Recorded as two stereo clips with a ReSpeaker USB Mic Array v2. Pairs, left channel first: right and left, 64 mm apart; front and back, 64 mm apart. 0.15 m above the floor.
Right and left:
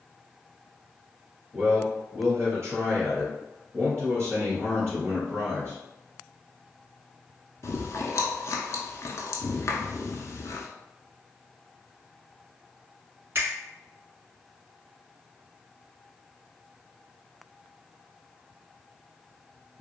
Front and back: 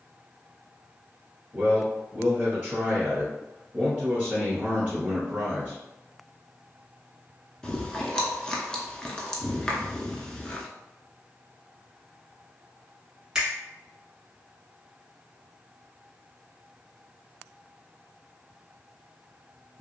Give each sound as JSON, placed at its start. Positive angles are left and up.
{"t": 1.5, "sound": "a man speaking", "azimuth_deg": 110, "distance_m": 1.5}
{"t": 7.6, "sound": "chewing", "azimuth_deg": -75, "distance_m": 0.5}
{"t": 13.3, "sound": "a finger snap", "azimuth_deg": 110, "distance_m": 1.0}